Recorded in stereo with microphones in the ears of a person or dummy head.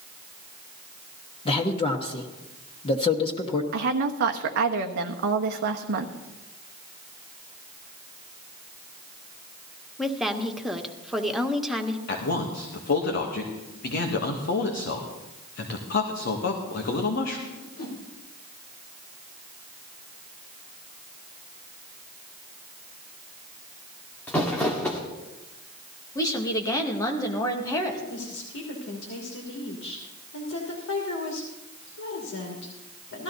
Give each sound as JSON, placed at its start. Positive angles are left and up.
{"t": 1.4, "sound": "a man speaking", "side_deg": 40, "distance_m": 1.2}
{"t": 3.7, "sound": "a woman speaking", "side_deg": -65, "distance_m": 1.2}
{"t": 10.0, "sound": "a woman speaking", "side_deg": 5, "distance_m": 1.4}
{"t": 12.1, "sound": "a man speaking", "side_deg": 45, "distance_m": 1.7}
{"t": 17.5, "sound": "a whoosh", "side_deg": 45, "distance_m": 3.5}
{"t": 24.3, "sound": "crumpling", "side_deg": 0, "distance_m": 1.6}
{"t": 26.1, "sound": "a woman speaking", "side_deg": 10, "distance_m": 2.0}
{"t": 28.1, "sound": "a woman speaking", "side_deg": 75, "distance_m": 2.5}